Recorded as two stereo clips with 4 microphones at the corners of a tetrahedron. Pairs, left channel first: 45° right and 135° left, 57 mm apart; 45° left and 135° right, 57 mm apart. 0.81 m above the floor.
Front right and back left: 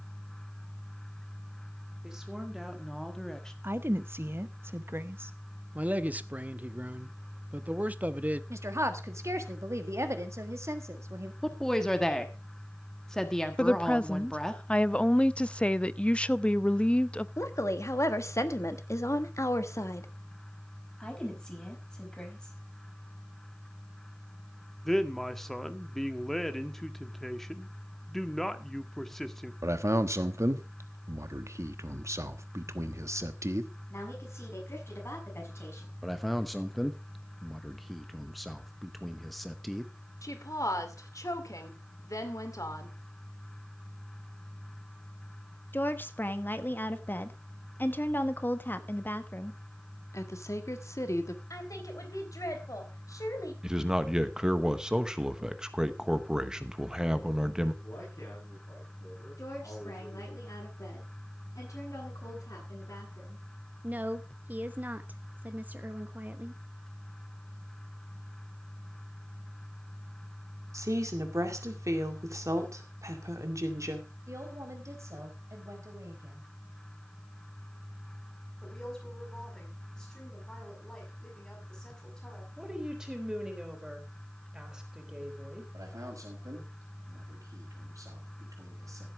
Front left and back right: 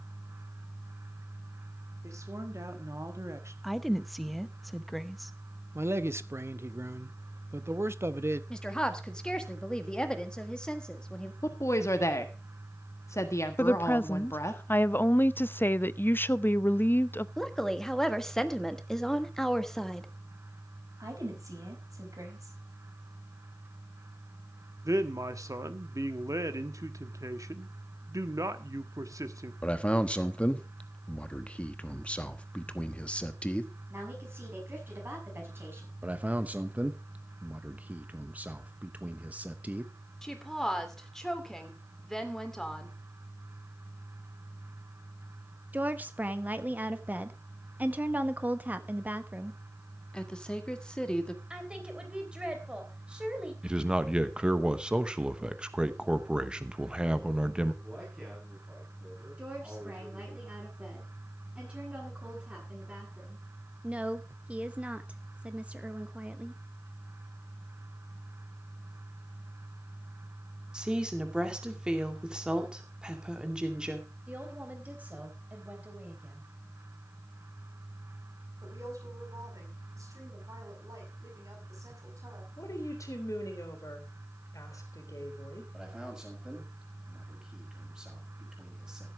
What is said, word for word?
They swarmed out in all directions. I didn't see it, said Grace. My leg is sprained, he groaned. But the worst of it is... Mister Hobbs could scarcely believe the evidence of his senses when he... What boys are they? Said the Emperor For the all present, in one breath. I have only to say that you shall be relieved of... Luckily, however, sentiment is on our side. I didn't see it, said Grace. Then, my son, being led into temptation, do not you persist in... But I found something, muttered he to himself between his set teeth. Now he could see they drifted about the vegetation. But I found something, muttered he to himself between his set teeth. She paused, choking, then went on. George sprang lightly out of bed and turned on the cold tap in the bathroom. At the sacred city, the... I think it would be dreadful. Surely... It is not yet clear what social effects great corporations will have on our dem... George sprang lightly out of bed and turned on the cold tap in the bathroom. No, he is not, said Mister Irwin quietly. Season a breast and veal with salt, pepper, and ginger. The old woman did so and went away again. The wheels were revolving, a stream of violet light leaping out of the central tunnel. What are you two mooning over? Asked a gay voice. But I found something, muttered he to himself between his set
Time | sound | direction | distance
2.0 | a woman speaking | 145° right | 2.5 m
3.6 | a woman speaking | 135° left | 0.8 m
5.8 | a man speaking | 165° right | 0.7 m
8.5 | a woman speaking | 120° left | 1.6 m
11.4 | a woman speaking | 35° left | 1.5 m
13.6 | a woman speaking | 15° left | 0.5 m
17.4 | a woman speaking | 35° right | 1.2 m
21.0 | a woman speaking | 120° right | 5.5 m
24.9 | a man speaking | 130° right | 1.3 m
29.6 | a man speaking | 115° left | 1.1 m
33.9 | a woman speaking | 85° right | 6 m
36.0 | a man speaking | 135° right | 1.0 m
40.2 | a woman speaking | 35° right | 2.5 m
45.7 | a woman speaking | 85° right | 1.3 m
50.1 | a woman speaking | 25° right | 1.8 m
51.5 | a woman speaking | 60° right | 3.5 m
53.6 | a man speaking | 175° right | 0.9 m
57.8 | a man speaking | 70° right | 6 m
59.4 | a woman speaking | 65° right | 9.5 m
63.8 | a woman speaking | 170° left | 1.1 m
70.7 | a woman speaking | 155° left | 2 m
74.3 | a woman speaking | 165° left | 4 m
78.6 | a woman speaking | 125° right | 6 m
82.6 | a woman speaking | 55° left | 3.5 m
85.7 | a man speaking | 150° left | 5.5 m